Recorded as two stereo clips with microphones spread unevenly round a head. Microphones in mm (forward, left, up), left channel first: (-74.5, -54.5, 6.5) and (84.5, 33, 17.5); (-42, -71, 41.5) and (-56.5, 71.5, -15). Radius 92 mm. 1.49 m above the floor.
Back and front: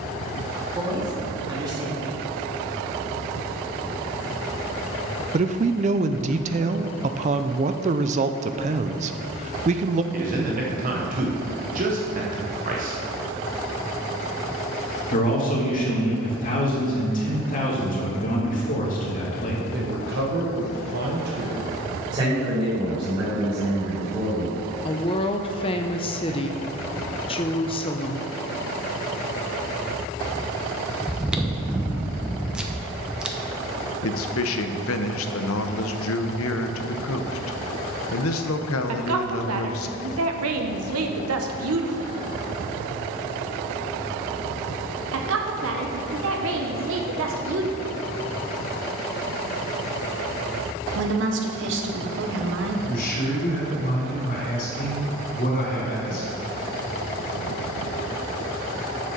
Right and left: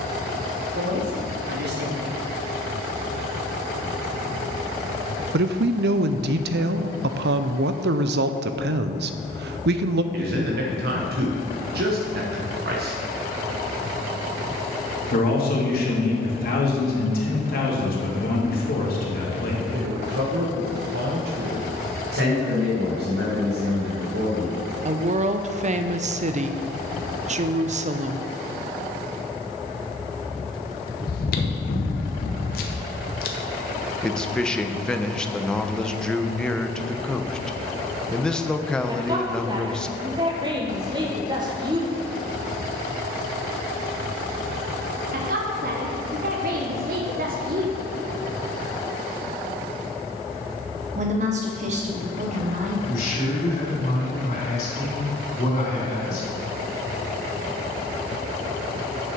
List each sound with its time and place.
0.7 s a woman speaking: 95° left, 2.5 m
5.3 s a man speaking: 85° left, 0.5 m
10.1 s a man speaking: 80° left, 1.1 m
15.1 s a man speaking: 105° right, 2.5 m
19.7 s a man speaking: 65° left, 1.3 m
22.1 s a man speaking: 95° left, 3.5 m
24.9 s a woman speaking: 145° left, 0.6 m
31.1 s chewing: 55° right, 0.9 m
34.0 s a man speaking: 160° right, 0.7 m
38.9 s a woman speaking: 30° left, 1.1 m
45.1 s a woman speaking: 55° left, 1.0 m
51.0 s a woman speaking: 55° left, 1.3 m
52.9 s a man speaking: 120° right, 3.5 m